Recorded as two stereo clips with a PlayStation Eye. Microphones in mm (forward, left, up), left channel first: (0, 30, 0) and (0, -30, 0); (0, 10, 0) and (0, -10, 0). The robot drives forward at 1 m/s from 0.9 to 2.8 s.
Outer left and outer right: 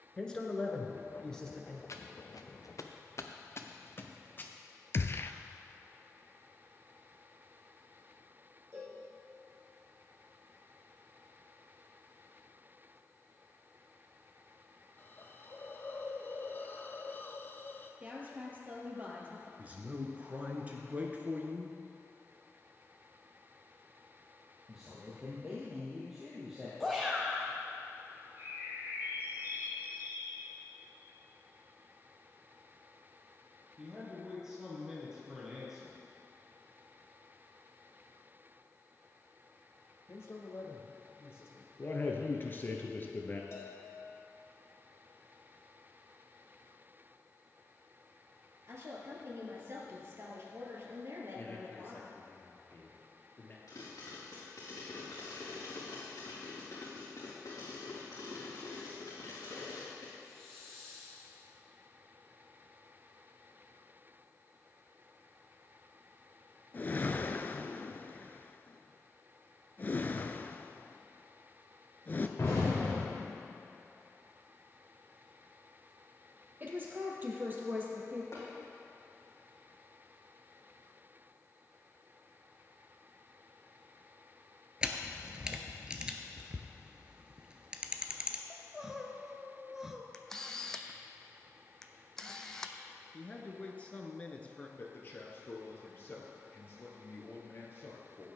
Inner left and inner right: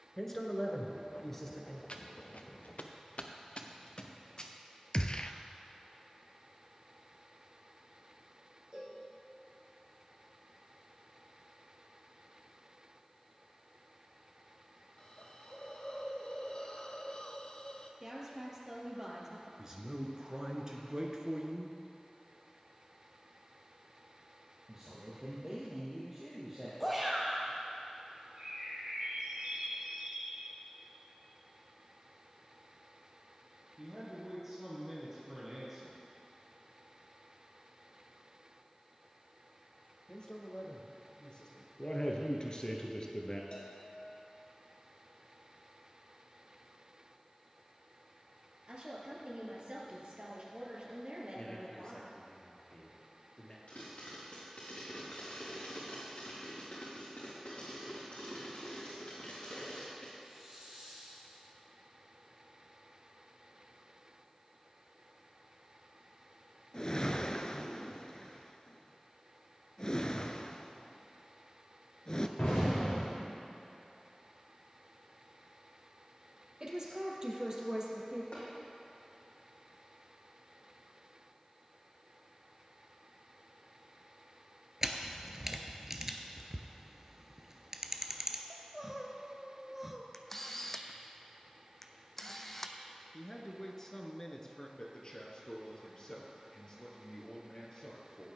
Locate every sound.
0.2 s a man speaking: 15° left (ahead or behind), 1.5 m; by 1.8 s 10° left (ahead or behind), 2.0 m
1.9 s footsteps: 55° left (ahead or behind), 1.4 m; by 4.5 s 30° left (ahead or behind), 1.6 m
4.9 s a gunshot: 45° left (ahead or behind), 0.6 m
8.7 s a cowbell: 55° right (ahead or behind), 4 m
15.0 s a hiss: 35° left (ahead or behind), 0.9 m
18.0 s a woman speaking: 25° right (ahead or behind), 2.5 m
19.6 s a man speaking: 30° right (ahead or behind), 1.5 m
24.7 s a man speaking: 10° right (ahead or behind), 2.5 m
26.8 s a shout: 5° left (ahead or behind), 3 m
28.4 s a bird: 45° right (ahead or behind), 3 m
33.8 s a man speaking: 10° right (ahead or behind), 3 m
40.1 s a man speaking: 45° left (ahead or behind), 2 m
41.8 s a man speaking: 35° left (ahead or behind), 1.5 m
43.5 s a bell: 45° left (ahead or behind), 2.5 m
48.7 s a woman speaking: 50° right (ahead or behind), 2.5 m
51.4 s a man speaking: 40° left (ahead or behind), 2.5 m
53.7 s a pop: 65° left (ahead or behind), 4 m
60.2 s a hiss: 50° right (ahead or behind), 3.5 m
66.7 s a whoosh: 35° left (ahead or behind), 0.6 m
72.4 s an explosion: 40° left (ahead or behind), 4 m
76.6 s a woman speaking: 35° right (ahead or behind), 2.5 m
78.3 s tapping: 55° left (ahead or behind), 4 m
84.8 s a camera shutter: 15° right (ahead or behind), 0.9 m
88.5 s crying: 10° right (ahead or behind), 0.8 m
90.1 s a camera shutter: 10° left (ahead or behind), 0.8 m
93.1 s a man speaking: 25° left (ahead or behind), 1.2 m
94.8 s a man speaking: 40° left (ahead or behind), 2.5 m